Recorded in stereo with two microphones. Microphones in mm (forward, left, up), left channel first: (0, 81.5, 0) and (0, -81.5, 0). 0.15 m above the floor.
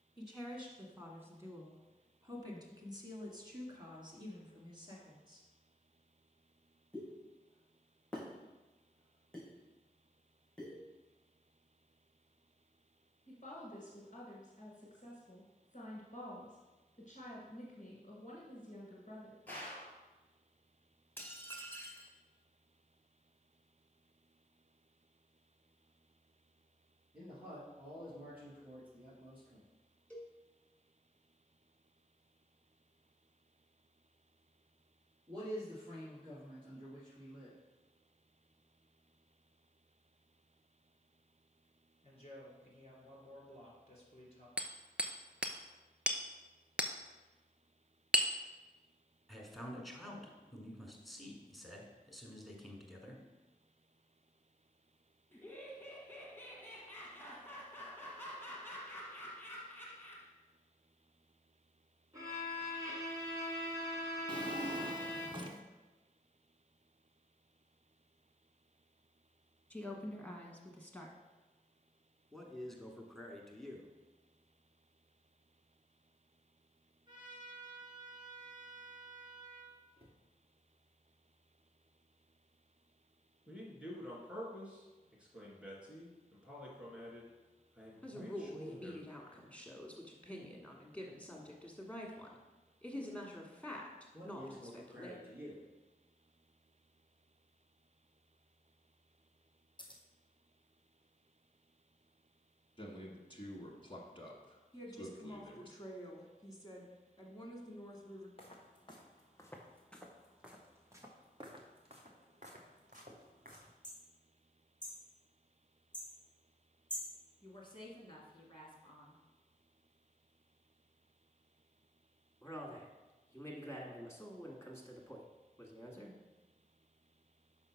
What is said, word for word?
He cherished the thought of the duel, hoping to conceal its true cause even from his seconds. He followed this with others as successful, signed Balls, the child nickname of one of his younger brothers. In the hut, all is marching towards the utmost coming. What is the frame of government under which we live? And Joe, picking up one more block, desperately talked. I have found a child whom you must see, he said, as soon as they came together. She opened her eyes with a start. What is Gopher Prairie to you? We didn't do it on purpose, exclaimed Betsy, and Polychrome added, I am As a rule, sure the immediate outcome shows which opinion on a given subject is the right one. It is a matter of fact, what not speculation. To you? Gently, the two were plucked up. He had just come off the trail, he said, and one is the North River. You were safe enough, he rasped on. We're all there. You may be glad I'm in my soul when it comes to the point. What is the answer?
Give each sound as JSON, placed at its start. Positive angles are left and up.
{"t": 0.2, "sound": "a woman speaking", "side_deg": -5, "distance_m": 1.4}
{"t": 6.9, "sound": "a pop", "side_deg": 5, "distance_m": 3.5}
{"t": 13.3, "sound": "a woman speaking", "side_deg": 50, "distance_m": 1.6}
{"t": 19.5, "sound": "a gunshot", "side_deg": 10, "distance_m": 1.5}
{"t": 21.2, "sound": "dishes clattering", "side_deg": 15, "distance_m": 1.1}
{"t": 27.1, "sound": "a man speaking", "side_deg": -10, "distance_m": 3.0}
{"t": 30.1, "sound": "a cowbell", "side_deg": 10, "distance_m": 1.8}
{"t": 35.3, "sound": "a man speaking", "side_deg": -25, "distance_m": 3.5}
{"t": 42.0, "sound": "a man speaking", "side_deg": 40, "distance_m": 2.5}
{"t": 44.6, "sound": "hammering", "side_deg": -5, "distance_m": 0.6}
{"t": 49.3, "sound": "a man speaking", "side_deg": 0, "distance_m": 1.4}
{"t": 55.3, "sound": "laughter", "side_deg": 15, "distance_m": 1.1}
{"t": 62.1, "sound": "a violin", "side_deg": -20, "distance_m": 1.9}
{"t": 64.3, "sound": "a drawer", "side_deg": -30, "distance_m": 0.8}
{"t": 69.7, "sound": "a woman speaking", "side_deg": 10, "distance_m": 1.2}
{"t": 72.3, "sound": "a man speaking", "side_deg": 0, "distance_m": 1.2}
{"t": 77.1, "sound": "a trumpet", "side_deg": -30, "distance_m": 1.7}
{"t": 80.0, "sound": "a cupboard door", "side_deg": -35, "distance_m": 2.5}
{"t": 83.5, "sound": "a man speaking", "side_deg": -5, "distance_m": 2.5}
{"t": 88.0, "sound": "a woman speaking", "side_deg": 10, "distance_m": 1.3}
{"t": 94.1, "sound": "a man speaking", "side_deg": -15, "distance_m": 2.5}
{"t": 99.8, "sound": "scissors", "side_deg": 30, "distance_m": 1.3}
{"t": 102.8, "sound": "a man speaking", "side_deg": 30, "distance_m": 1.4}
{"t": 104.7, "sound": "a woman speaking", "side_deg": 25, "distance_m": 1.4}
{"t": 108.4, "sound": "footsteps", "side_deg": 35, "distance_m": 2.0}
{"t": 113.8, "sound": "hammering", "side_deg": 25, "distance_m": 2.0}
{"t": 117.4, "sound": "a woman speaking", "side_deg": 30, "distance_m": 1.9}
{"t": 122.4, "sound": "a man speaking", "side_deg": 15, "distance_m": 1.2}